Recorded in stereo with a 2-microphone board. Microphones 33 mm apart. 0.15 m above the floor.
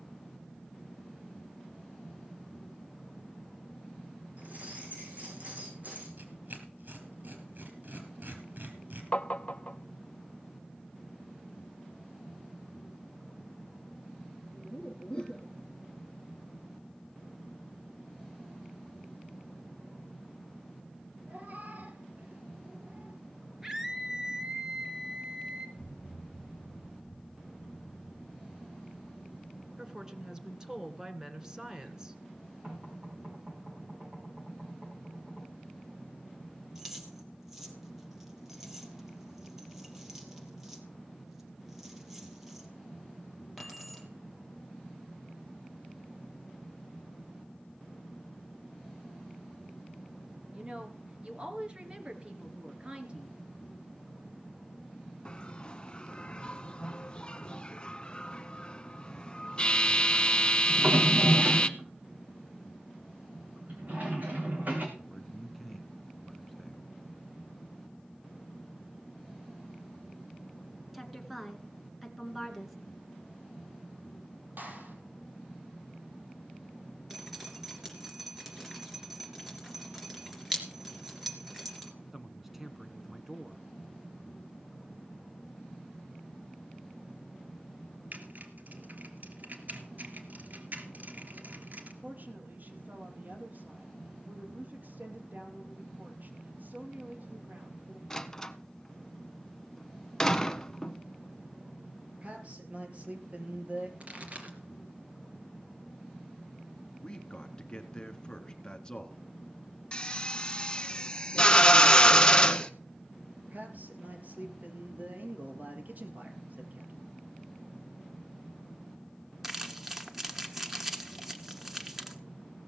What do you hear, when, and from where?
4.4 s keys jangling: 50° right (ahead or behind), 6 m
6.2 s tearing paper: 65° right (ahead or behind), 3.5 m
9.1 s tapping: 35° left (ahead or behind), 0.6 m
14.5 s laughter: 30° left (ahead or behind), 5 m
21.3 s a cat meowing: 55° right (ahead or behind), 1.7 m
23.6 s a scream: 10° right (ahead or behind), 3 m
25.8 s an explosion: 20° right (ahead or behind), 2.5 m
29.8 s a woman speaking: 20° right (ahead or behind), 1.5 m
32.6 s knocking: 40° right (ahead or behind), 7 m
36.8 s keys jangling: 5° right (ahead or behind), 2.5 m
43.6 s keys jangling: centre (ahead or behind), 3 m
50.5 s a woman speaking: 30° right (ahead or behind), 2 m
55.2 s a bell: 30° left (ahead or behind), 0.7 m
60.7 s a drawer: 55° right (ahead or behind), 3.5 m
65.0 s a man speaking: 5° left (ahead or behind), 1.2 m
70.9 s a woman speaking: centre (ahead or behind), 2 m
74.6 s a clap: 70° right (ahead or behind), 4.5 m
77.1 s dripping: centre (ahead or behind), 3 m
82.1 s a man speaking: 5° right (ahead or behind), 1.1 m
88.1 s typing on a keyboard: 60° right (ahead or behind), 2 m
92.0 s a woman speaking: 60° right (ahead or behind), 3 m
98.1 s a door slam: 15° left (ahead or behind), 0.7 m
102.2 s a man speaking: 40° right (ahead or behind), 4 m
104.0 s a pop: 40° right (ahead or behind), 2.5 m
107.0 s a man speaking: 25° left (ahead or behind), 1.6 m
109.9 s a drill: 30° left (ahead or behind), 0.8 m
113.5 s a man speaking: 55° right (ahead or behind), 3 m
119.4 s crumpling: 15° right (ahead or behind), 1.3 m